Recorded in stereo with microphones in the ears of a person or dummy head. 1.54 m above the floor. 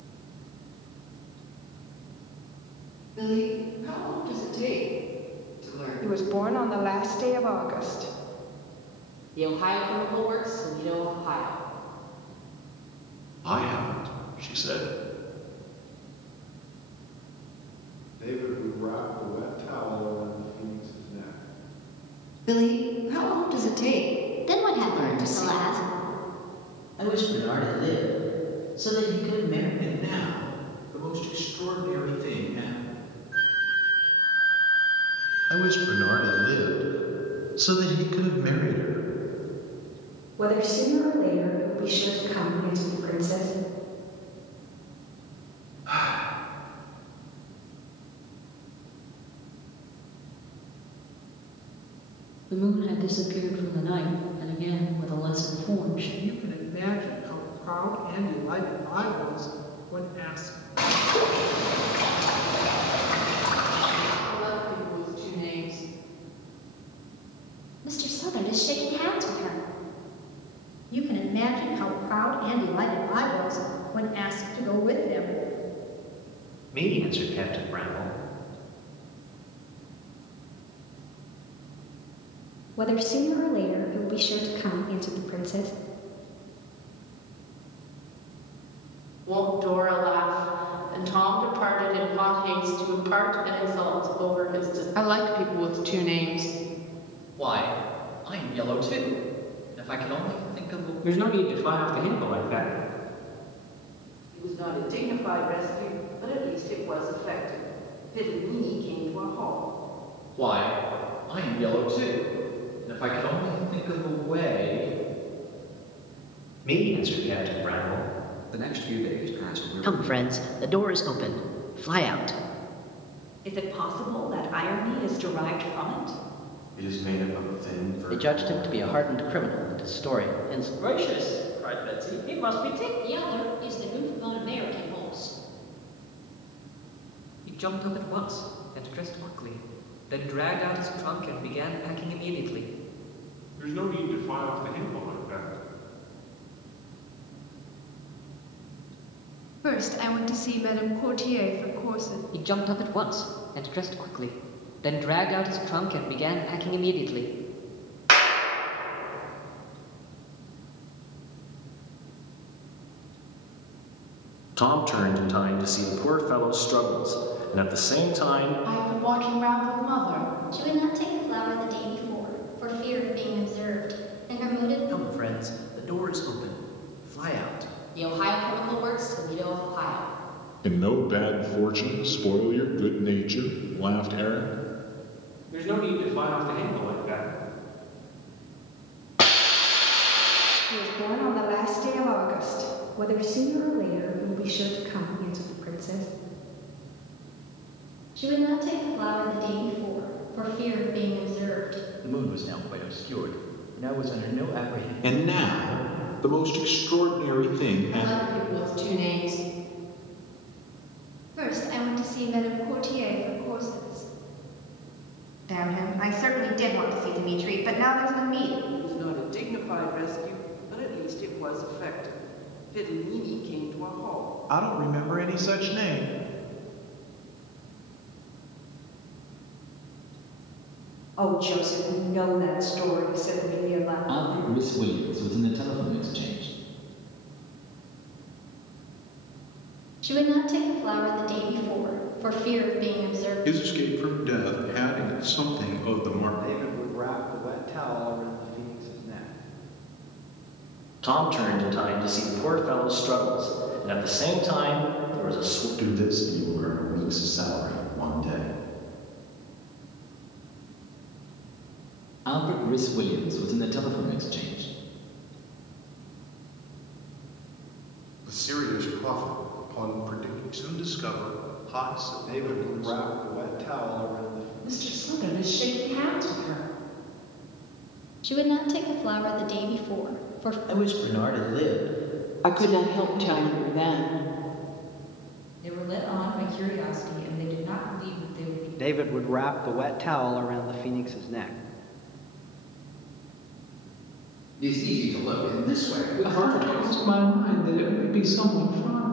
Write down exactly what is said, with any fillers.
He was born on the last day of August. The Ohio Chemical Works, Toledo, Ohio. I haven't, she said. David would wrap a wet towel around Phoenix's neck. Billy, how long does it take? Then what happened, Salad? I wish Bernard had lived, so that he could marry me. And now, the most extraordinary thing happened. I wish Bernard had lived, so that he could have married her. Whether sooner or later, he'll be sure to come, my sweet princess. The moon had disappeared from the night, and again, with a lesson formed. You can imagine how proud and delighted I was when asked. I love people with two names. Mister Southard is shaking hands with her. You can imagine how proud and delighted I was when asked to go with them. Me, answered Captain Bramble. Whether sooner or later, he'll be sure to come, answered the princess. Won't Dora laugh? And Tom departed in hot haste to impart and exult over his... Dis- I like people with two names. Why, I'm yellow too. If I could only think of a... There's no need to fly off the handle like that. It was not a dignified rescue, but at least it was effective. Fittingly came to a halt. Why, I am yellow too. And if I could only think of a way... Me, answered Captain Bramble. The next few days passed. Come, friends, the door is open. Fly out. Is it possible that irony is derived from it? It is made up of thin... They judged him to be a hardened criminal and historian. And gracious, cried Betsy, he must be Tick. The other is the Roof von American horse. He jumped up at once and dressed quickly, then dragged out his trunk and began packing immediately. There's no need to fly off the handle like that. First, I want to see Madame Courtier from Corson. He jumped up at once and dressed quickly, then dragged out his trunk and began packing immediately. Tom turned in time to see the poor fellow's struggles, and at the same time... I've been walking around with Mother. She would not take the flower the day before, for fear of being observed, and her motive... Come, friends, the door is open. Fly out. The Ohio Chemical Works, Toledo, Ohio. Can no bad fortune spoil your good nature? Laughed Aaron. There's no need to fly off the handle like that. He was born on the last day of August. Whether sooner or later, he will be sure to come, answered the princess. She would not take the flower the day before, for fear of being observed. The moon was now quite obscured, and I was under no apprehension. And now, the most extraordinary thing happened. I like people with two names. First, I went to see Madame Courtier from Corson's. Damn him, I certainly did want to see Dimitri, but now there's no need. It was not a dignified rescue, but at least it was effective. Fidelini came to a halt. I don't remember any such name. Oh, Joseph, you know that story, said Amelia aloud. I think Miss Williams was in the telephone exchange. She would not take a flower the day before, for fear of being observed. His escape from death had something of the mark. David would wrap the wet towel around the Phoenix's neck. Tom turned in time to see the poor fellow's struggles, and at the same time, there was a swoop. Do this, and you will earn a week's salary one day. Albert Rhys Williams was in the telephone exchange. The serious prophet, upon predicting, soon discover hot. David would wrap the wet towel around the... Mister Southern is shaking hands with her. She would not take a flower the day before. For I wish Bernard had lived. I could not help telling her then. They were led on by curiosity, and they did not believe that they would be... David would wrap the wet towel around the Phoenix's neck. It's easy to look in this way. I thought it crossed my mind that it would be someone from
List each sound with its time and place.
3.2 s a woman speaking: 5° right (ahead or behind), 2.5 m; by 5.9 s 45° left (ahead or behind), 2.5 m
6.0 s a woman speaking: 5° right (ahead or behind), 0.8 m
9.4 s a woman speaking: 50° right (ahead or behind), 0.6 m
13.4 s a man speaking: 5° right (ahead or behind), 1.5 m
18.2 s a man speaking: 55° left (ahead or behind), 1.4 m
22.5 s a woman speaking: 60° left (ahead or behind), 0.9 m
24.5 s a woman speaking: 70° left (ahead or behind), 1.0 m
27.0 s a man speaking: 40° left (ahead or behind), 1.7 m
29.8 s a man speaking: 15° right (ahead or behind), 2.5 m
33.3 s a flute: 10° left (ahead or behind), 1.7 m
35.5 s a man speaking: 80° right, 1.0 m
40.4 s a woman speaking: 70° right (ahead or behind), 1.3 m
45.9 s a gasp: 70° right (ahead or behind), 1.3 m
52.5 s a woman speaking: 10° left (ahead or behind), 1.7 m
56.2 s a woman speaking: 70° left (ahead or behind), 0.8 m
60.8 s a bird: 40° left (ahead or behind), 0.6 m
64.3 s a woman speaking: 20° right (ahead or behind), 1.7 m
67.8 s a woman speaking: 25° left (ahead or behind), 1.4 m
70.9 s a woman speaking: 70° left (ahead or behind), 1.0 m
76.7 s a man speaking: 10° left (ahead or behind), 1.5 m
82.8 s a woman speaking: 35° left (ahead or behind), 0.5 m
89.3 s a woman speaking: 50° right (ahead or behind), 1.8 m
95.0 s a woman speaking: 5° right (ahead or behind), 0.9 m
97.4 s a man speaking: centre (ahead or behind), 1.9 m
101.0 s a man speaking: 75° left (ahead or behind), 1.4 m
104.3 s a woman speaking: 15° right (ahead or behind), 2.5 m
110.4 s a man speaking: 15° left (ahead or behind), 1.5 m
116.7 s a man speaking: 55° left (ahead or behind), 1.5 m
118.5 s a man speaking: 70° right (ahead or behind), 1.0 m
119.8 s a man speaking: 10° left (ahead or behind), 0.5 m
123.5 s a woman speaking: centre (ahead or behind), 1.7 m
126.8 s a man speaking: 25° left (ahead or behind), 2.5 m
128.1 s a man speaking: 10° left (ahead or behind), 0.8 m
130.8 s a man speaking: 15° left (ahead or behind), 1.6 m
133.0 s a woman speaking: 30° left (ahead or behind), 1.6 m
137.5 s a man speaking: 60° left (ahead or behind), 0.8 m
143.6 s a man speaking: 5° right (ahead or behind), 1.9 m
149.6 s a woman speaking: 90° left, 0.6 m
152.3 s a man speaking: 25° left (ahead or behind), 0.6 m
158.1 s a clap: 60° right (ahead or behind), 2 m
164.6 s a man speaking: 70° left (ahead or behind), 0.6 m
168.7 s a woman speaking: 10° right (ahead or behind), 2.0 m
170.5 s a woman speaking: 50° right (ahead or behind), 2 m
174.9 s a man speaking: 60° left (ahead or behind), 0.8 m
177.9 s a woman speaking: 65° left (ahead or behind), 1.7 m
180.6 s a man speaking: 30° left (ahead or behind), 0.6 m
185.5 s a man speaking: 30° right (ahead or behind), 2 m
189.2 s a hiss: 75° left (ahead or behind), 1.4 m
190.7 s a woman speaking: 10° left (ahead or behind), 1.2 m
193.0 s a woman speaking: 40° right (ahead or behind), 0.6 m
198.2 s a woman speaking: 35° right (ahead or behind), 1.1 m
202.0 s a man speaking: 20° right (ahead or behind), 0.7 m
205.0 s a man speaking: 25° left (ahead or behind), 0.7 m
207.9 s a woman speaking: 45° left (ahead or behind), 2 m
211.4 s a woman speaking: 20° right (ahead or behind), 1.9 m
215.5 s a woman speaking: 80° right, 1.2 m
218.7 s a woman speaking: 60° left (ahead or behind), 1.0 m
224.5 s a man speaking: 55° right (ahead or behind), 0.5 m
231.2 s a woman speaking: 40° left (ahead or behind), 1.5 m
234.1 s a man speaking: 30° right (ahead or behind), 0.8 m
240.0 s a woman speaking: 45° right (ahead or behind), 1.8 m
243.4 s a man speaking: 70° left (ahead or behind), 0.9 m
246.4 s a man speaking: 15° right (ahead or behind), 1.0 m
251.0 s a man speaking: 5° right (ahead or behind), 1.5 m
255.8 s a man speaking: 30° right (ahead or behind), 2.0 m
262.2 s a man speaking: 20° left (ahead or behind), 1.3 m
268.3 s a man speaking: 70° right (ahead or behind), 1.3 m
270.5 s a man speaking: 5° left (ahead or behind), 1.3 m
272.2 s a man speaking: 5° right (ahead or behind), 1.8 m
274.6 s a woman speaking: 60° right (ahead or behind), 0.8 m
278.2 s a woman speaking: 40° left (ahead or behind), 0.8 m
280.7 s a man speaking: 35° left (ahead or behind), 0.8 m
282.4 s a woman speaking: 30° left (ahead or behind), 0.6 m
285.6 s a woman speaking: 60° left (ahead or behind), 2.0 m
288.8 s a man speaking: 10° left (ahead or behind), 0.5 m
294.6 s a man speaking: 15° left (ahead or behind), 2.5 m
296.2 s a woman speaking: 55° left (ahead or behind), 1.6 m